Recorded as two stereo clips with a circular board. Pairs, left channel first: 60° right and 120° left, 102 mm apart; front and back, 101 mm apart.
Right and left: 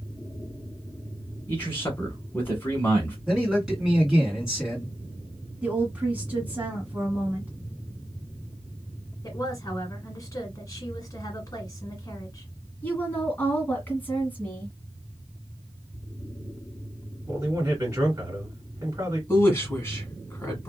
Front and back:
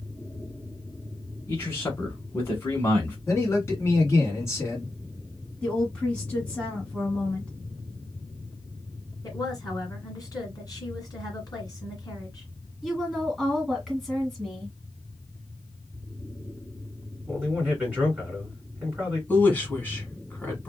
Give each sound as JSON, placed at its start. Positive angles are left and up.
{"t": 1.5, "sound": "a man speaking", "azimuth_deg": -25, "distance_m": 1.1}
{"t": 3.3, "sound": "a man speaking", "azimuth_deg": 40, "distance_m": 1.9}
{"t": 5.6, "sound": "a woman speaking", "azimuth_deg": 60, "distance_m": 1.2}
{"t": 9.2, "sound": "a woman speaking", "azimuth_deg": -25, "distance_m": 1.7}
{"t": 12.8, "sound": "a woman speaking", "azimuth_deg": -85, "distance_m": 1.6}
{"t": 17.3, "sound": "a man speaking", "azimuth_deg": 105, "distance_m": 1.7}
{"t": 19.3, "sound": "a woman speaking", "azimuth_deg": -40, "distance_m": 1.4}